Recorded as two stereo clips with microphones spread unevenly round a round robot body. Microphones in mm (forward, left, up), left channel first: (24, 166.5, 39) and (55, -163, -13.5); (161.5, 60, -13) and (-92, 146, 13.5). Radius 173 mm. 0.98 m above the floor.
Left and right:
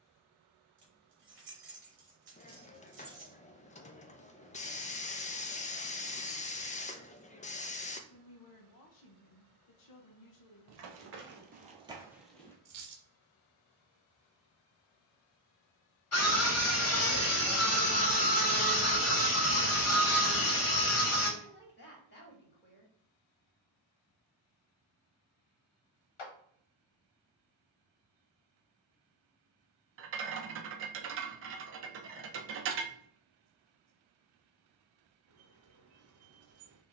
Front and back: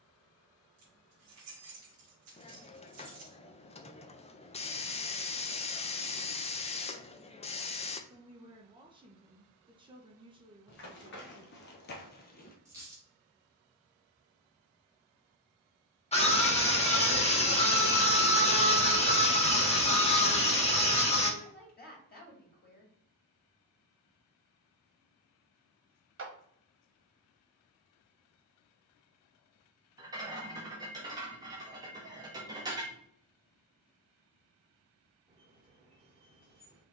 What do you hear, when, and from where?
0.8 s keys jangling: 145° right, 3 m
2.4 s a hiss: 25° left, 0.5 m
8.1 s a woman speaking: 90° left, 0.8 m
10.7 s running footsteps: 60° right, 1.2 m; by 12.6 s 30° left, 1.2 m
12.7 s a dropped coin: 125° right, 1.2 m
16.1 s a scream: 45° left, 2 m
21.4 s a woman speaking: 35° left, 2 m
26.2 s a clap: 120° left, 1.4 m
30.0 s a rattle: 120° right, 0.6 m
35.3 s a squeak: 135° right, 0.7 m